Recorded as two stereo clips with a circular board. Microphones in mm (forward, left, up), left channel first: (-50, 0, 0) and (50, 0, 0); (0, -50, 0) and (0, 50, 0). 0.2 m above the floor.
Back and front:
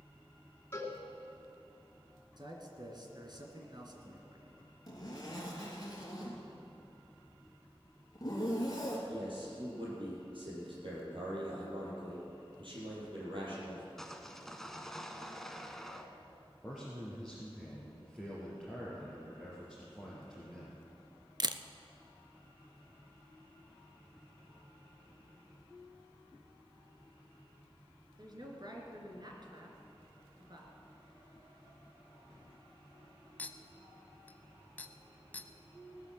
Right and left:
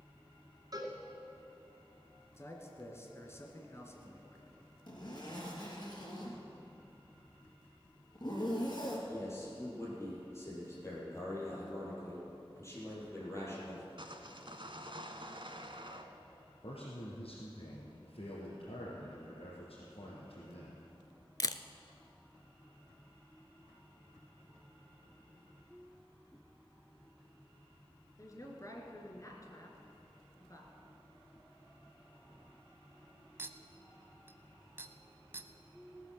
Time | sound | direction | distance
0.7 | a cowbell | 125° left | 2 m
2.4 | a man speaking | 30° right | 2 m
4.9 | a zipper | 130° right | 3 m
9.1 | a man speaking | 30° right | 5 m
14.0 | sawing | 95° left | 1.0 m
16.6 | a man speaking | 85° right | 3.5 m
21.4 | a camera shutter | 40° right | 0.5 m
28.2 | a woman speaking | 40° right | 2.5 m
33.4 | a clink | 125° left | 0.6 m